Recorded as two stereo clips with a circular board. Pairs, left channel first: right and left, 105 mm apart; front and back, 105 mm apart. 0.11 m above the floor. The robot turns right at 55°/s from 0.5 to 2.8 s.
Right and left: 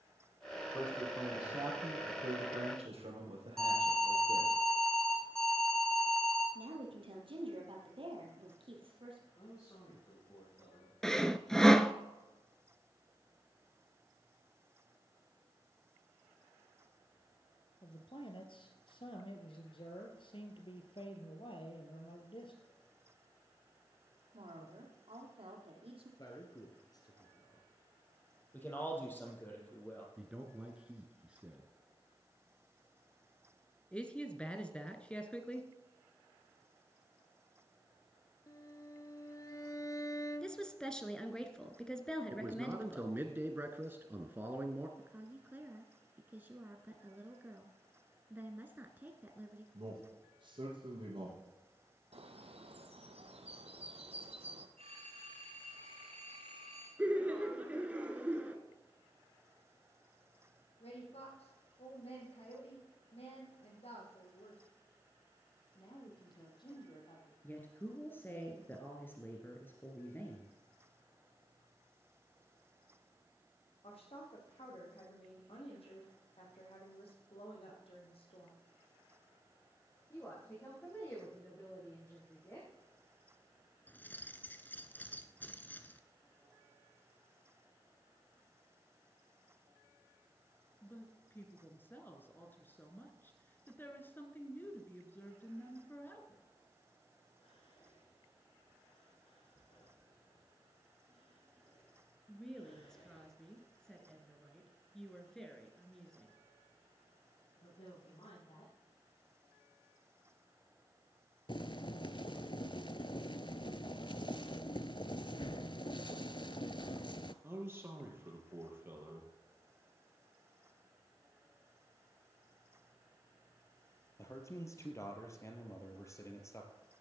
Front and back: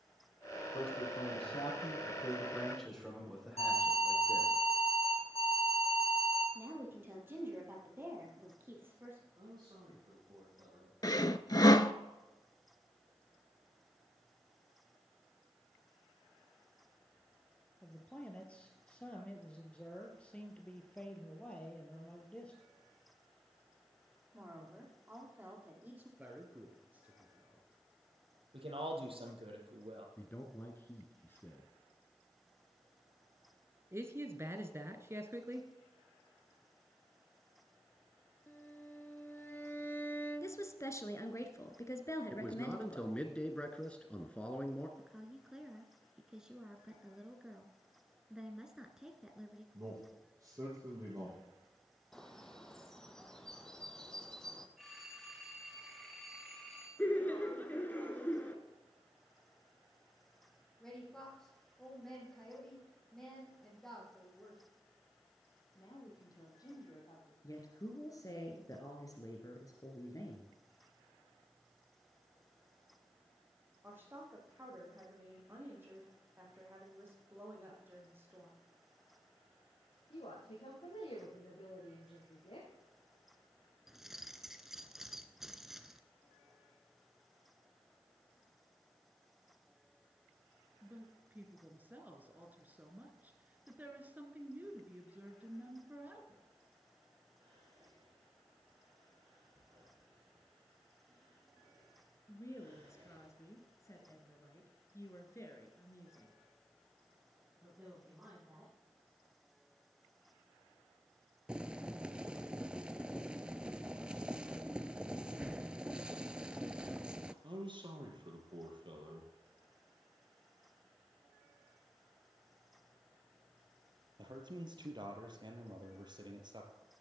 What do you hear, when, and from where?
0.7 s a man speaking: 25° right, 4.5 m; by 4.5 s 90° left, 4.5 m
3.6 s an alarm: 5° right, 4 m
6.5 s a woman speaking: 115° left, 3 m
9.4 s a man speaking: 140° right, 8 m
11.0 s sawing: 10° right, 0.5 m
17.8 s a man speaking: 75° right, 2.0 m
24.3 s a woman speaking: 105° left, 4 m
26.2 s a man speaking: 115° right, 1.8 m
28.5 s a man speaking: 160° right, 3.5 m
30.2 s a man speaking: 25° left, 1.3 m
33.9 s a man speaking: 155° right, 1.2 m
38.5 s a violin: 55° right, 0.8 m
40.4 s a woman speaking: 15° right, 1.2 m
42.3 s a man speaking: 60° left, 1.1 m
45.0 s a woman speaking: 110° left, 1.1 m
49.7 s a man speaking: 120° left, 3.5 m
52.1 s a bird: 85° left, 1.3 m
54.8 s a phone ringing: 90° left, 6.5 m
57.0 s laughter: 40° left, 1.2 m
60.8 s a woman speaking: 85° right, 5.5 m
65.8 s a woman speaking: 50° right, 4.5 m
67.4 s a woman speaking: 30° right, 2 m
73.8 s a woman speaking: 110° right, 4.5 m
80.1 s a woman speaking: 20° right, 5.5 m
83.9 s keys jangling: 100° right, 0.8 m
90.8 s a woman speaking: 130° right, 1.8 m
97.4 s whispering: 120° right, 5.5 m
102.3 s a woman speaking: 10° right, 1.8 m
107.6 s a woman speaking: 100° right, 7.5 m
111.5 s boiling: 100° right, 0.5 m
117.4 s a man speaking: 155° left, 3 m
124.2 s a man speaking: 145° right, 2 m